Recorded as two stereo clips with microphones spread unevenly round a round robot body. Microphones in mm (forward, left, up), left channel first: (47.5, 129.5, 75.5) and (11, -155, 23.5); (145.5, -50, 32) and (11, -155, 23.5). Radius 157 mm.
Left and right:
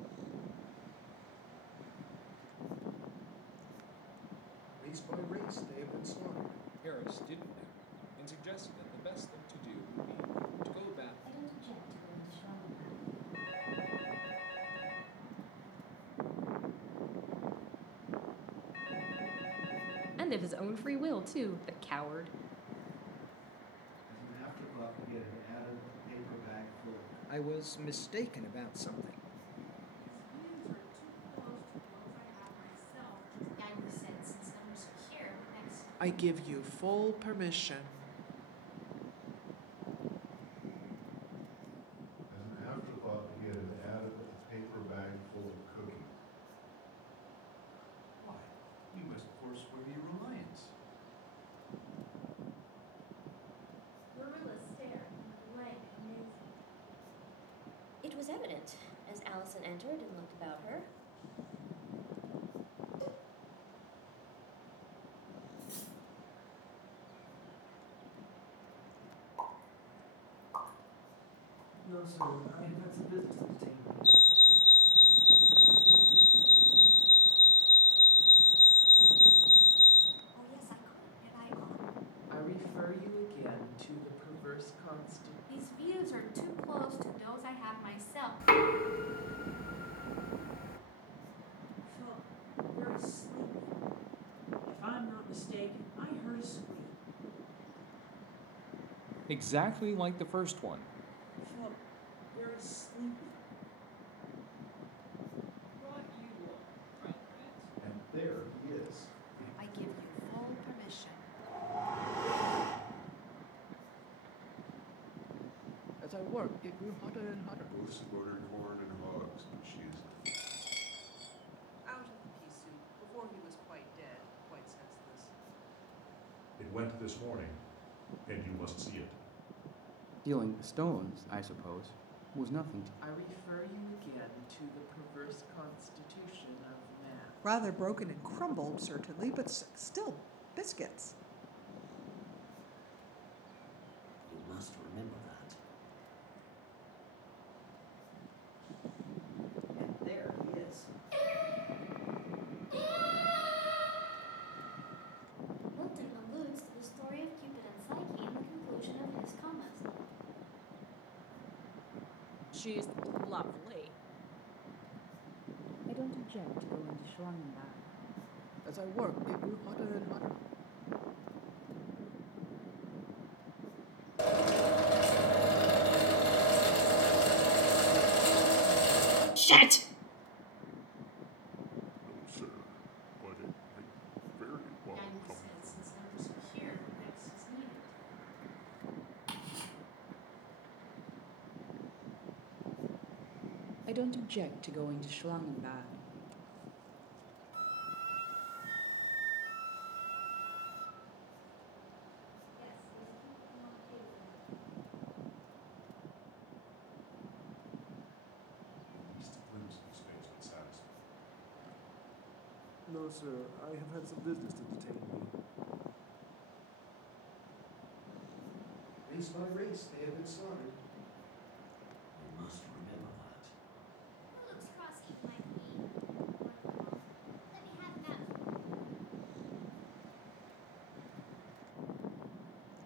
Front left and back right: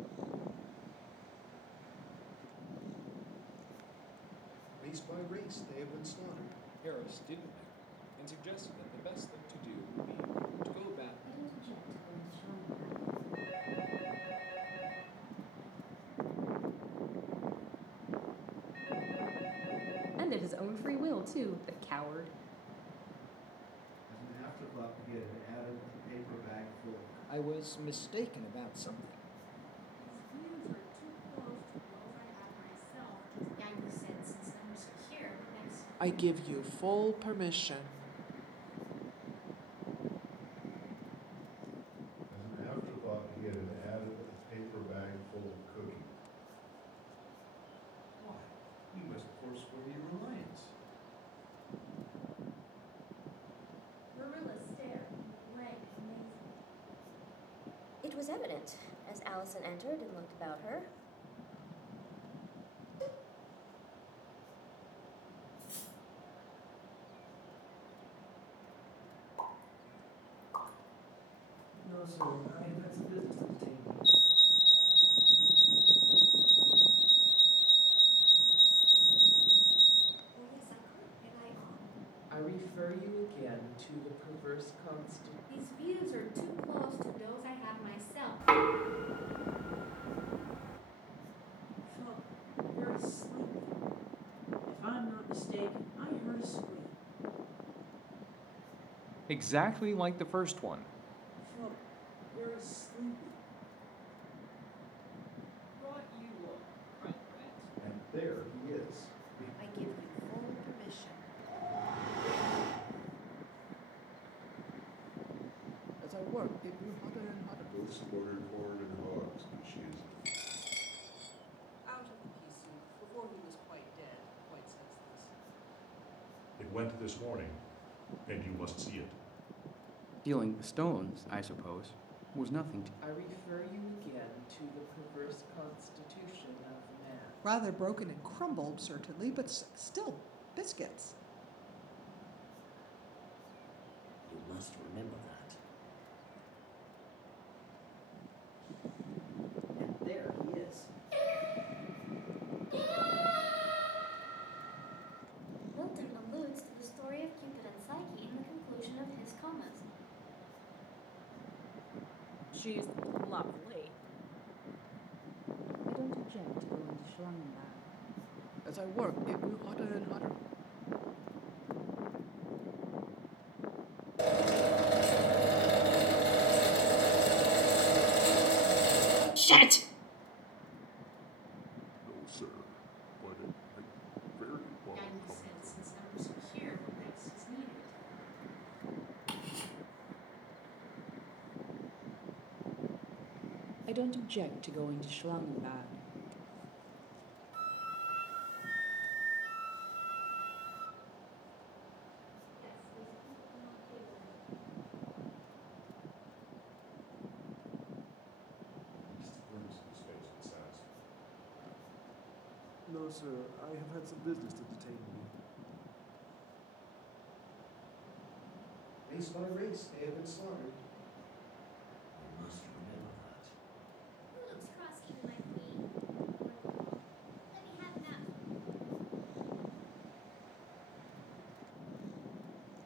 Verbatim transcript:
Race by race, they have been slaughtered. Harris didn't know, and suggested that the best thing to do would be to go back. And of his own free will, too, the coward. As an afterthought, he had added a paper bag full. I was mistaken about something. I give you full permission. As an afterthought, he had added a paper bag full of cookies. Why? You must forswear your alliance. Marilla stared in blank amazement. It was evident as Allison entered and looked about her. No, sir. I have got some business to attend to. Oh, yes, I could. Did I on? I refer you again to the perverse constant. These views are too close to those I have myself. I felt very sleepy. If I'm not mistaken, I heard a scream. Exactly like the first one. Very sleepy. Brought you up, right, Brett? And there he is. I give you full permission. As I worked, it grew hotter and hotter. Ghosts ordered corn and hogs, but she is out of the pea soup before he was quite dead, quite senseless. It went this morning, and you must see it. Stealing the stones, I suppose, was nothing to... I refer you again to the perverse constitution of man. Rather broken and crumbled, certainly, but s- still biscuits. You must remember that. And there he is. Milton alludes to the story of Cupid and Psyche in the conclusion of his comas. She's lovely. I don't object to going to Schlangenbad. As I worked, it grew hotter and hotter. Shit! No, sir, but it, it very well come. Since numbers are here, what else is needed? I don't object to going to Schlangenbad. No, sir. I have had some business to detain me. Race by race, they have been slaughtered. You must remember that. Who looks cross even like me? Let me have enough.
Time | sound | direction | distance
4.8 | a man speaking | straight ahead | 2.5 m
6.8 | a man speaking | 30° left | 1.2 m
11.2 | a woman speaking | 80° left | 4 m
13.3 | a phone ringing | 105° left | 2.5 m
20.2 | a woman speaking | 155° right | 0.7 m
24.1 | a man speaking | 45° left | 5 m
27.3 | a man speaking | 50° left | 0.6 m
30.0 | a woman speaking | 35° left | 7 m
33.6 | a woman speaking | 70° left | 3.5 m
36.0 | a woman speaking | 95° right | 0.7 m
42.3 | a man speaking | 80° left | 3 m
48.2 | a man speaking | 60° left | 2.5 m
54.1 | a woman speaking | 15° left | 2.5 m
58.0 | a woman speaking | 35° right | 1.3 m
63.0 | a cowbell | 40° left | 6.5 m
65.6 | cutlery clinking | 25° left | 4 m
69.4 | a pop | 25° right | 3 m
71.8 | a man speaking | 65° left | 5 m
74.0 | a fire alarm | 75° left | 2.5 m
80.3 | a woman speaking | 80° left | 1.4 m
82.3 | a woman speaking | 45° left | 2 m
85.5 | a woman speaking | 85° left | 1.7 m
88.4 | knocking | 120° left | 0.7 m
91.8 | a woman speaking | 45° left | 7 m
94.7 | a woman speaking | 45° left | 6.5 m
99.3 | a man speaking | 65° right | 0.6 m
101.4 | a woman speaking | 155° left | 1.5 m
105.8 | a man speaking | 25° left | 5.5 m
107.8 | a man speaking | 60° left | 3 m
109.6 | a woman speaking | 75° left | 0.9 m
111.3 | a whoosh | 165° left | 0.6 m
116.0 | a man speaking | 170° right | 0.5 m
117.6 | a man speaking | 70° left | 1.8 m
120.2 | a dropped coin | 40° left | 1.8 m
121.8 | a woman speaking | 15° right | 1.7 m
126.6 | a man speaking | straight ahead | 2.5 m
130.2 | a man speaking | 55° right | 0.7 m
133.0 | a woman speaking | 45° left | 1.5 m
137.4 | a woman speaking | 140° right | 0.6 m
144.3 | a man speaking | straight ahead | 1.7 m
149.8 | a man speaking | 50° left | 6.5 m
151.1 | singing | 55° left | 2.5 m
155.7 | a woman speaking | 15° left | 3 m
162.5 | a woman speaking | 35° right | 0.5 m
165.9 | a woman speaking | 175° right | 0.5 m
168.7 | a man speaking | 60° right | 0.5 m
174.2 | a drill | 40° left | 1.9 m
179.4 | a shout | 15° left | 0.8 m
182.0 | a man speaking | 25° right | 1.0 m
184.9 | a woman speaking | 20° left | 5.5 m
189.3 | ticking | 5° left | 4 m
193.9 | a woman speaking | 125° right | 0.7 m
197.5 | a flute | 175° right | 1.9 m
202.6 | a woman speaking | 130° left | 1.9 m
208.9 | a man speaking | 105° left | 1.7 m
212.9 | a man speaking | 130° right | 0.7 m
219.1 | a man speaking | 30° left | 3 m
222.1 | a man speaking | 95° left | 6 m
224.3 | a woman speaking | 50° left | 2 m